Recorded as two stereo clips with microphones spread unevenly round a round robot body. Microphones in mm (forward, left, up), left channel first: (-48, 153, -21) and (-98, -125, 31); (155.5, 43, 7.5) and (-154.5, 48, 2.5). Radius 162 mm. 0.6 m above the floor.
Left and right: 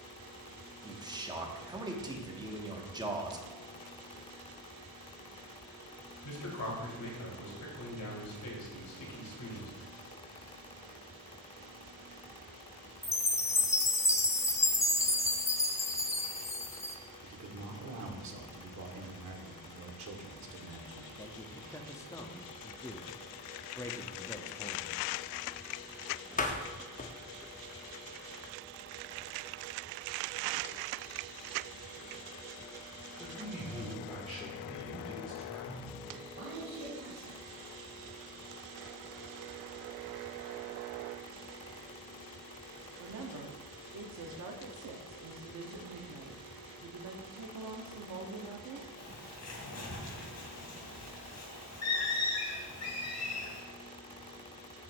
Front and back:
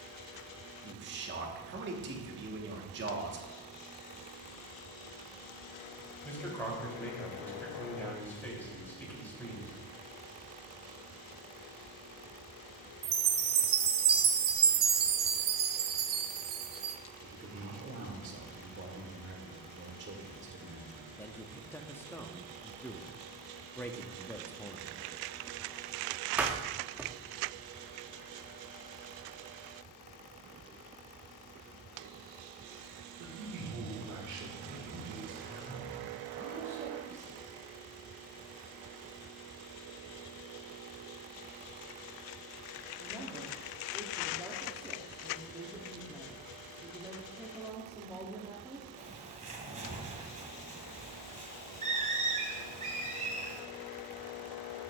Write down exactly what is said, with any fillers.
You shark, how many teeth have you in your jaws? Mister Crawford's makeup was trickling down his face in sticky streams. You did not allow himself to be brought into marriage with your children, Mister Manager. Then you picked up a stone and threw it, breaking the red hole.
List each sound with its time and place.
0.8 s a man speaking: straight behind, 1.3 m
6.2 s a man speaking: 85° left, 3 m
13.0 s a chime: 140° left, 0.7 m
17.2 s a man speaking: 125° right, 1.5 m
21.2 s a man speaking: 70° left, 0.6 m
26.4 s a door slam: 100° left, 0.7 m
33.2 s a man speaking: 160° left, 1.8 m
36.3 s a woman speaking: 130° right, 2 m
43.0 s a woman speaking: 105° right, 0.8 m
49.0 s a bird: 110° left, 2.0 m